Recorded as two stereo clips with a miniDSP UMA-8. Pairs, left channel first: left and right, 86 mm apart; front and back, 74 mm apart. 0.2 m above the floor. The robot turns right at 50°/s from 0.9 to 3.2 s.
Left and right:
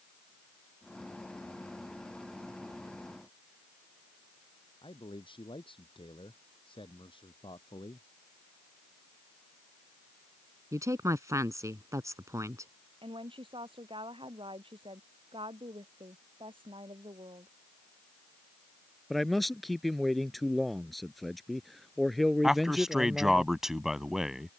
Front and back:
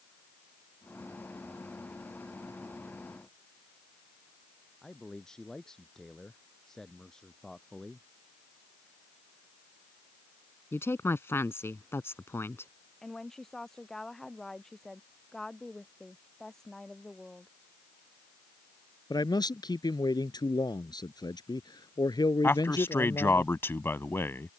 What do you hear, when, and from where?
4.8 s a man speaking: 80° left
10.7 s a woman speaking: 50° right
13.0 s a woman speaking: 85° right
19.1 s a man speaking: straight ahead
22.4 s a man speaking: 10° right